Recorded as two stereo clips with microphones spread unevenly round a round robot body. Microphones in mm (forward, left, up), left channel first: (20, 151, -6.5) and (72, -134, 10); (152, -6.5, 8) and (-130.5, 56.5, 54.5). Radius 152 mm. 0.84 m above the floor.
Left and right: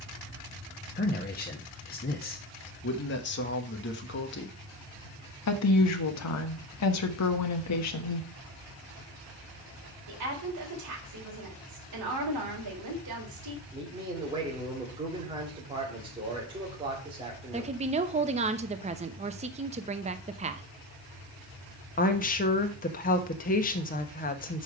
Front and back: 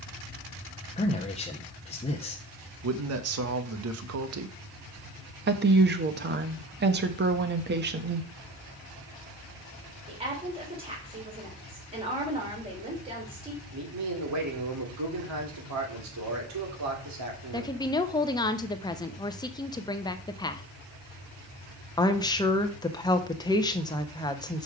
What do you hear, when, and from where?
1.0 s a man speaking: 45° left, 1.1 m
2.8 s a man speaking: 135° left, 1.1 m
5.5 s a woman speaking: 110° left, 1.2 m
10.1 s a woman speaking: 120° right, 3.5 m
13.7 s a man speaking: 155° right, 2.5 m
17.5 s a woman speaking: 40° right, 0.8 m
22.0 s a woman speaking: 50° left, 1.2 m